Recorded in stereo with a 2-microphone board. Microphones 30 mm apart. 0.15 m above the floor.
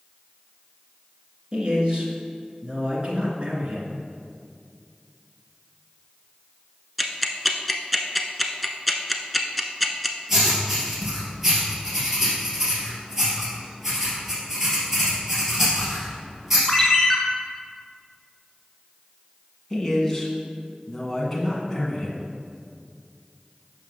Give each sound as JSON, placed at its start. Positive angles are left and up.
{"t": 1.5, "sound": "a man speaking", "side_deg": -30, "distance_m": 1.8}
{"t": 7.0, "sound": "ticking", "side_deg": 0, "distance_m": 0.6}
{"t": 10.3, "sound": "writing", "side_deg": -15, "distance_m": 2.5}
{"t": 16.7, "sound": "a ringtone", "side_deg": 15, "distance_m": 1.4}
{"t": 19.7, "sound": "a man speaking", "side_deg": 10, "distance_m": 1.3}